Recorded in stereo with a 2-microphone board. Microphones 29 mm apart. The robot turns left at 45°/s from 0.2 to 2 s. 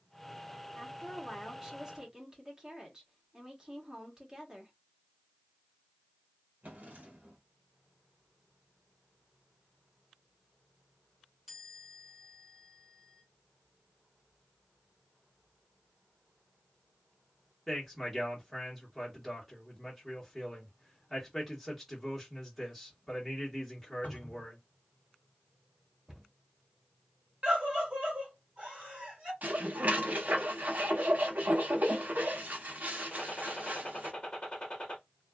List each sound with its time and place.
0.7 s a woman speaking: 25° left, 1.0 m; by 4.7 s 35° right, 1.0 m
6.6 s a drawer: 80° right, 1.3 m
11.5 s a chime: 10° right (ahead or behind), 1.3 m
17.7 s a man speaking: centre (ahead or behind), 1.3 m
24.0 s a cupboard door: 55° left (ahead or behind), 1.1 m
26.1 s a cupboard door: 10° right (ahead or behind), 1.0 m
27.4 s a scream: 40° right (ahead or behind), 1.4 m
29.4 s dishes clattering: 65° right (ahead or behind), 0.6 m
33.1 s a gunshot: 35° left (ahead or behind), 1.3 m